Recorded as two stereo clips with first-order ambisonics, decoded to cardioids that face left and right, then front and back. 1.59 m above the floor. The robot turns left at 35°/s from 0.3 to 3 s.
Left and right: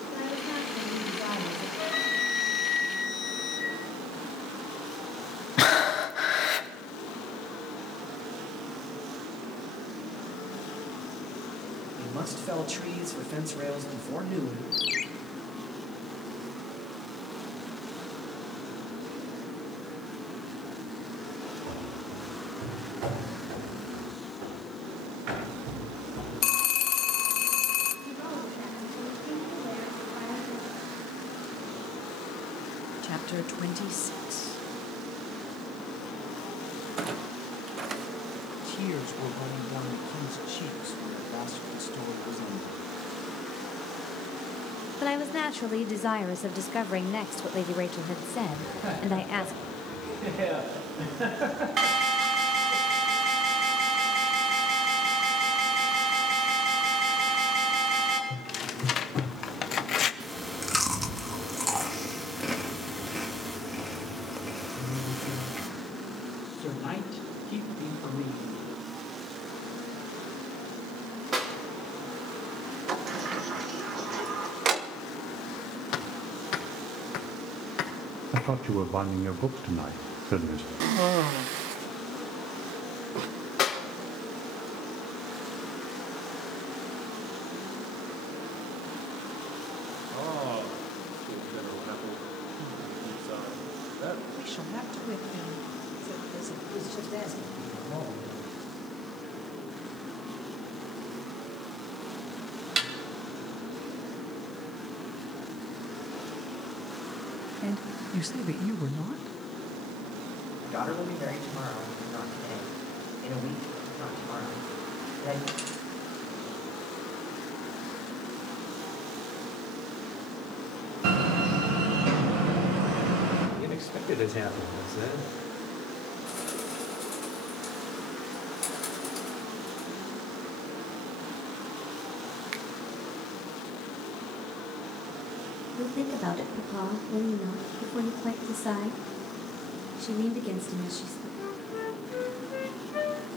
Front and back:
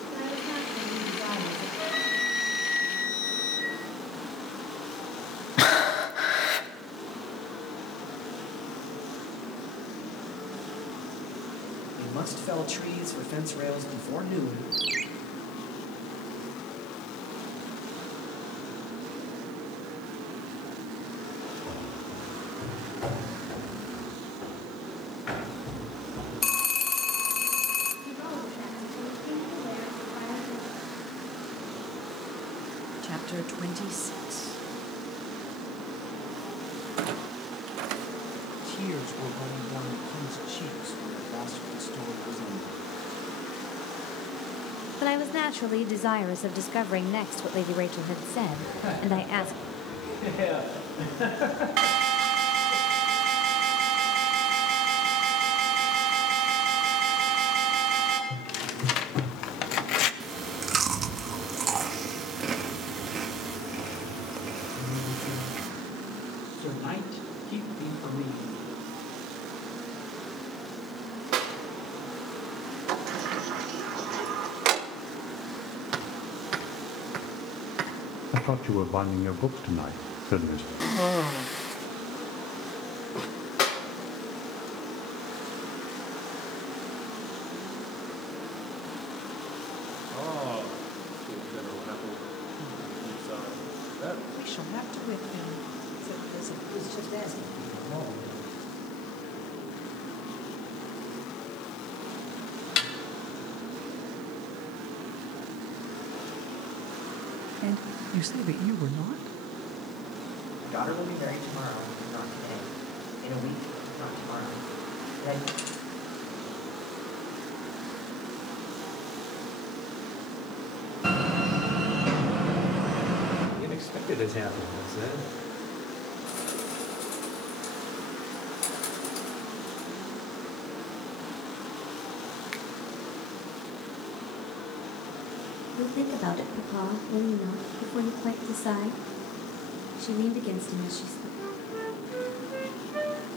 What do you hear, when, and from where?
0.1 s a woman speaking: 75° left, 7 m; by 1.7 s 25° left, 7 m
1.8 s a flute: 60° left, 6 m; by 3.8 s 15° left, 6 m
5.6 s breathing: 40° left, 0.7 m
12.0 s a man speaking: 10° right, 2 m
14.7 s a ringtone: 120° left, 0.5 m
21.7 s running footsteps: 75° right, 5.5 m; by 26.3 s 60° right, 10.5 m
26.4 s a phone ringing: 65° left, 0.7 m
28.0 s a woman speaking: 40° right, 3.5 m
33.0 s a woman speaking: 100° left, 1.1 m
37.0 s a clunk: 155° right, 0.7 m
38.6 s a man speaking: 65° left, 1.3 m
45.0 s a woman speaking: 20° left, 0.6 m
48.5 s laughter: 25° right, 2.5 m
51.8 s an alarm: 145° right, 4.5 m
58.3 s tearing paper: 30° left, 0.7 m
60.2 s chewing: 170° right, 1.0 m
64.8 s a woman speaking: 25° left, 5.5 m
71.3 s a clap: 155° right, 3 m
72.9 s a sliding door: 145° right, 0.9 m
75.9 s hammering: 130° left, 3 m
78.3 s a man speaking: 35° right, 0.6 m
80.8 s a cough: 85° right, 0.6 m
83.6 s a clap: 30° left, 3.5 m
90.1 s a man speaking: 100° right, 1.1 m
94.3 s a woman speaking: 5° right, 1.2 m
96.7 s a man speaking: 10° left, 5 m
102.8 s a snare drum: 30° right, 2 m
107.6 s a woman speaking: straight behind, 0.7 m
110.6 s a man speaking: 20° left, 6.5 m
115.5 s a dropped coin: 5° right, 2.5 m
121.0 s a door slam: 90° right, 6.5 m
123.6 s a man speaking: 60° left, 2.5 m
126.3 s a bird: 15° left, 9 m
132.5 s a finger snap: 90° right, 0.6 m
135.8 s a woman speaking: straight ahead, 1.8 m
141.4 s a flute: 110° left, 0.8 m